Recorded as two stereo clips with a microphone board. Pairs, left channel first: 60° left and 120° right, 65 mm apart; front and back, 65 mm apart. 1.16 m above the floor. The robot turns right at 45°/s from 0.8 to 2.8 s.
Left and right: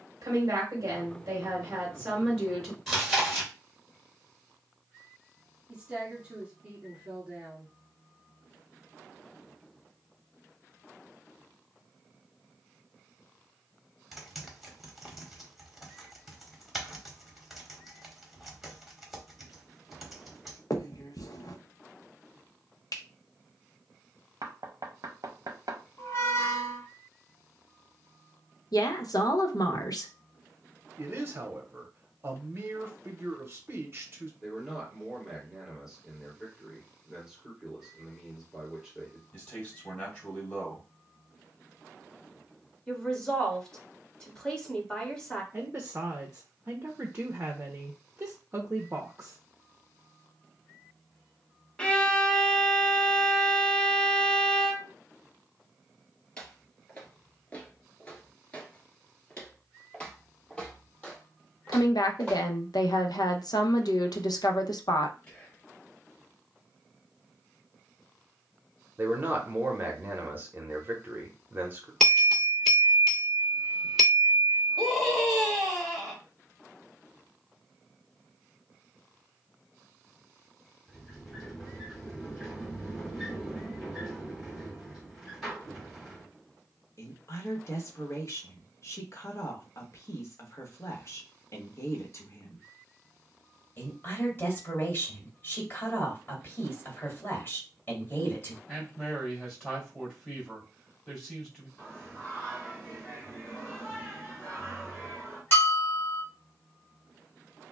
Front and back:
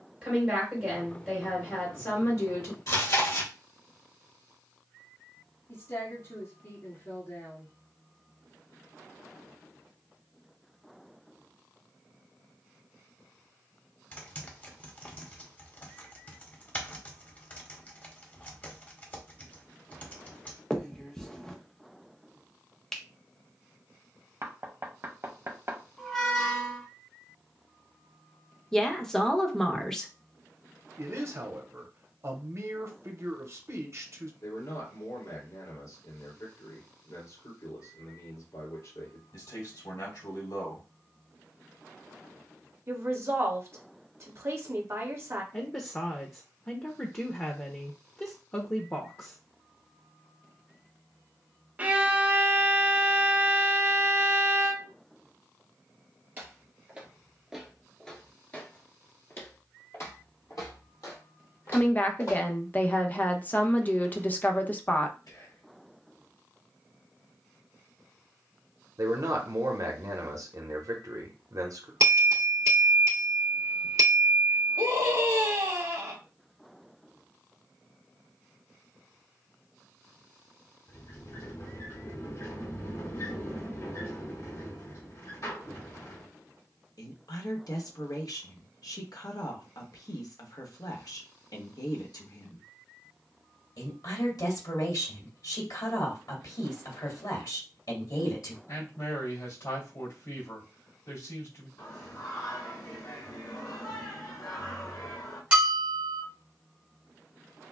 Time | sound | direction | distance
0.2 | a woman speaking | 110° right | 3 m
2.9 | chewing | 30° right | 1.9 m
5.7 | a woman speaking | 40° right | 2.0 m
14.1 | typing on a keyboard | 35° right | 1.1 m
20.7 | a finger snap | 80° left | 0.6 m
24.4 | knocking | 130° right | 0.7 m
26.0 | a squeak | 80° left | 0.7 m
28.7 | a woman speaking | 80° left | 0.8 m
31.0 | a man speaking | 160° right | 0.9 m
34.4 | a man speaking | 35° right | 3 m
39.3 | a man speaking | 15° right | 3 m
42.9 | a woman speaking | 140° left | 1.4 m
45.5 | a woman speaking | 60° right | 0.6 m
51.8 | a violin | 125° left | 0.5 m
56.4 | footsteps | 135° left | 1.5 m
61.7 | a woman speaking | 60° left | 0.6 m
65.3 | whispering | 10° right | 2.5 m
69.0 | a man speaking | 175° right | 1.0 m
72.0 | a bell | 150° left | 1.7 m
74.8 | a scream | 150° left | 1.7 m
80.9 | a sliding door | 30° right | 2.5 m
87.0 | a woman speaking | 15° left | 1.1 m
93.8 | a woman speaking | 5° left | 1.7 m
98.7 | a man speaking | 25° right | 2.5 m
101.8 | singing | 15° right | 2.5 m
105.5 | a bell | 110° left | 1.3 m